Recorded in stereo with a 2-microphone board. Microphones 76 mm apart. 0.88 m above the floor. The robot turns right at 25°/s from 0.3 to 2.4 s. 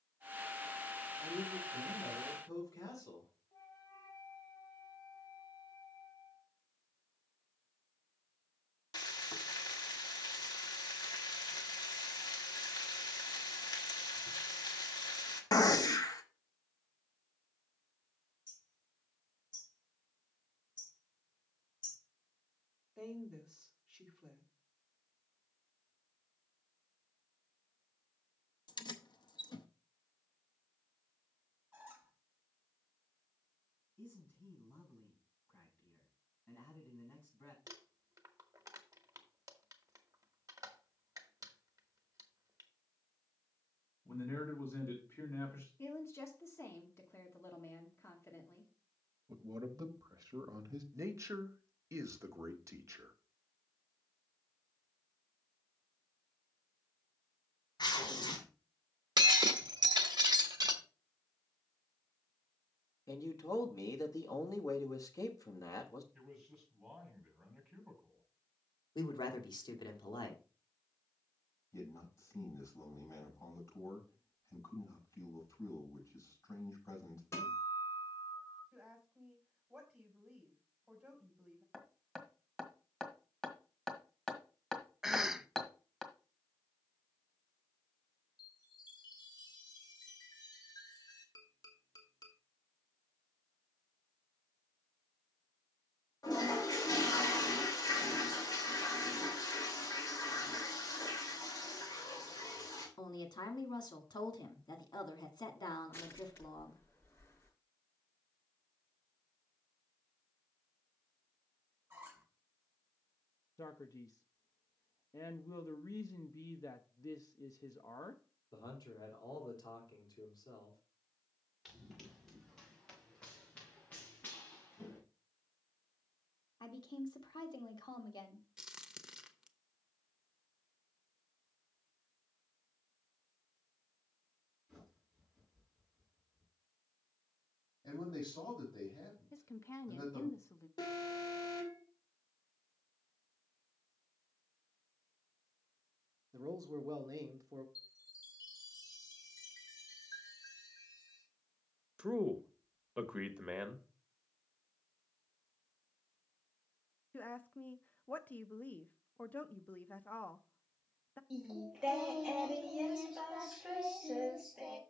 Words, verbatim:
I live with grandmother at Cove Castle. Saying this, she fled. "Isn't he lovely?" cried Peter, and added in the next breath, When the narrative was ended, Peter Napish. "Feelin's just the same," declared the little man confidently. "But what of the pressure on his nature is the great teacher." "And you told me that the only way to escape from that was—" It was just lying there in the cubicle. "We would rather be stupid and polite." He had not seen this lonely man upon the tour, and could not feel the thrill which his strange presence. You ask me, what do you believe, or don't you believe? Only a timely rustle told him that the other had sat down on a drift log. Socrates. And will the reason be that this is his art? The hunter had all the talking to himself. I became surprisingly calm again. And when they saw that they hadn't, his companion the... in the saloon. The roles were well named, for "True," agreed the man. You ask me, what do you believe, or don't you believe at all?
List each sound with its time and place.
1.2 s a man speaking: 15° left, 4 m; by 3.3 s 45° left, 4 m
3.5 s a flute: 60° left (ahead or behind), 1.8 m
8.9 s frying: 65° left (ahead or behind), 1.6 m
15.5 s a gunshot: 50° left (ahead or behind), 0.8 m
18.5 s hammering: 75° left (ahead or behind), 3 m
23.0 s a woman speaking: 10° right (ahead or behind), 2 m
28.7 s keys jangling: 70° left (ahead or behind), 0.7 m
31.7 s a squeak: 25° right (ahead or behind), 1.5 m
34.0 s a man speaking: 25° left (ahead or behind), 6 m
37.7 s crumpling: 50° right (ahead or behind), 1.2 m
44.0 s a man speaking: 35° left (ahead or behind), 2.5 m
45.8 s a woman speaking: 40° left (ahead or behind), 1.8 m
49.3 s a man speaking: 55° right (ahead or behind), 1.3 m
50.9 s a man speaking: 40° right (ahead or behind), 1.1 m
57.8 s tearing paper: 75° left (ahead or behind), 2.5 m
59.2 s breaking glass: 65° right (ahead or behind), 1.2 m
63.1 s a man speaking: 50° left (ahead or behind), 1.4 m
66.1 s a man speaking: 5° right (ahead or behind), 5 m
69.0 s a man speaking: 75° left (ahead or behind), 1.6 m
71.7 s a man speaking: 40° left (ahead or behind), 6.5 m
77.3 s a guitar: 35° left (ahead or behind), 4.5 m
78.7 s a woman speaking: 10° right (ahead or behind), 4.5 m
81.7 s hammering: 5° left (ahead or behind), 1.4 m
85.0 s a cough: 5° right (ahead or behind), 0.8 m
88.4 s a chime: 70° left (ahead or behind), 3.5 m
91.3 s tapping: 55° left (ahead or behind), 1.5 m
96.2 s a toilet flushing: 50° left (ahead or behind), 3.5 m
103.0 s a woman speaking: 70° left (ahead or behind), 1.7 m
105.9 s crushing: 30° left (ahead or behind), 6 m
111.9 s a squeak: 30° right (ahead or behind), 2 m
113.6 s a man speaking: 50° left (ahead or behind), 0.7 m
118.5 s a man speaking: 65° left (ahead or behind), 2.5 m
121.7 s running footsteps: centre (ahead or behind), 5 m; by 125.0 s 35° left (ahead or behind), 4.5 m
126.6 s a woman speaking: 70° left (ahead or behind), 1.4 m
128.6 s a crack: 10° right (ahead or behind), 0.8 m
134.7 s a bird: centre (ahead or behind), 4.5 m
137.8 s a man speaking: 75° left (ahead or behind), 4.5 m
139.3 s a woman speaking: 35° left (ahead or behind), 0.7 m
140.8 s an alarm: 70° left (ahead or behind), 2.5 m
146.3 s a man speaking: 50° right (ahead or behind), 1.0 m
147.8 s a chime: 55° left (ahead or behind), 2.5 m
152.0 s a man speaking: 15° right (ahead or behind), 1.0 m
157.1 s a woman speaking: 20° left (ahead or behind), 0.5 m
161.3 s singing: 10° right (ahead or behind), 1.7 m